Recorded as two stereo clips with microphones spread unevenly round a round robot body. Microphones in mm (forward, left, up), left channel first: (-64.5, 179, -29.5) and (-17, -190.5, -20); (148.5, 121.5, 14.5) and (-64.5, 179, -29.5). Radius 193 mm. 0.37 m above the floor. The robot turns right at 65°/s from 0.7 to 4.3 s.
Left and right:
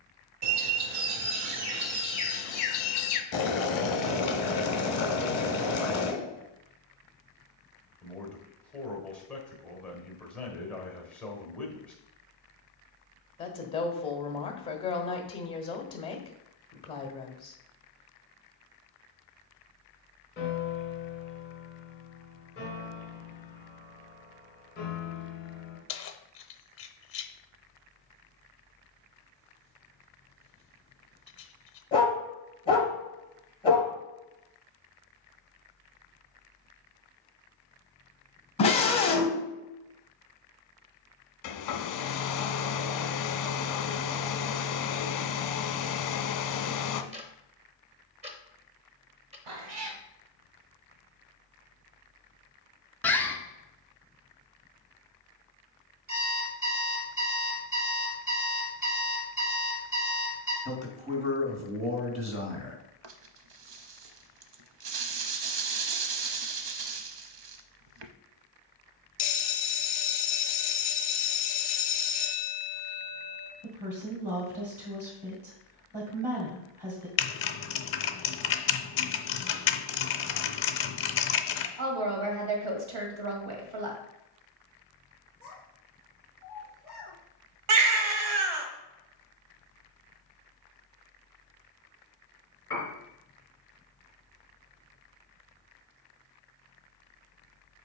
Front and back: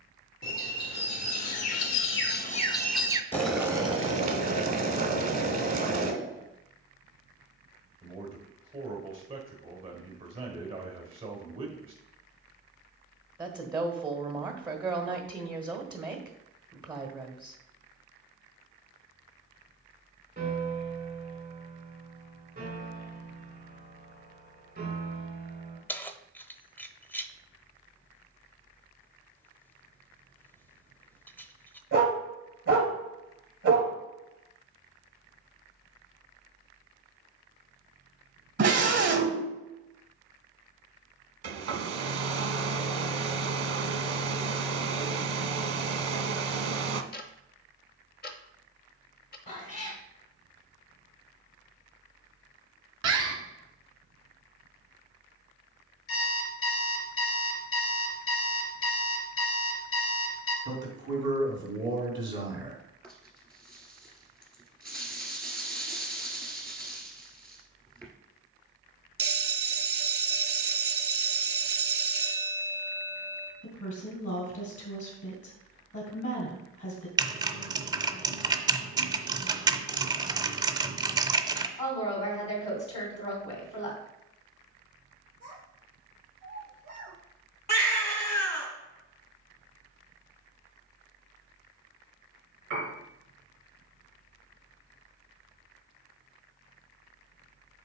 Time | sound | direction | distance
0.4 | a bird | 70° right | 0.8 m
3.3 | boiling | 75° left | 1.4 m
8.0 | a man speaking | straight behind | 1.7 m
13.4 | a woman speaking | 160° left | 1.1 m
20.4 | a piano | 145° left | 1.8 m
25.9 | keys jangling | 80° left | 0.6 m
31.9 | a dog barking | 175° left | 3 m
38.6 | a scream | 165° left | 2.5 m
41.4 | a hair dryer | 140° left | 0.7 m
47.1 | ticking | 20° right | 0.7 m
49.5 | a cat meowing | 55° right | 1.3 m
53.0 | a bird | 175° right | 0.8 m
56.1 | an alarm clock | 15° right | 3 m
60.6 | a man speaking | 155° right | 2 m
63.0 | a rattle | 115° right | 0.7 m
69.2 | a bell | 145° left | 1.3 m
73.6 | a woman speaking | 20° right | 2.5 m
77.2 | typing on a keyboard | 125° left | 0.6 m
81.8 | a woman speaking | 70° right | 1.9 m
85.4 | a child speaking | 170° right | 3.5 m
87.7 | a baby crying | 95° right | 1.0 m
92.7 | a piano | straight behind | 3 m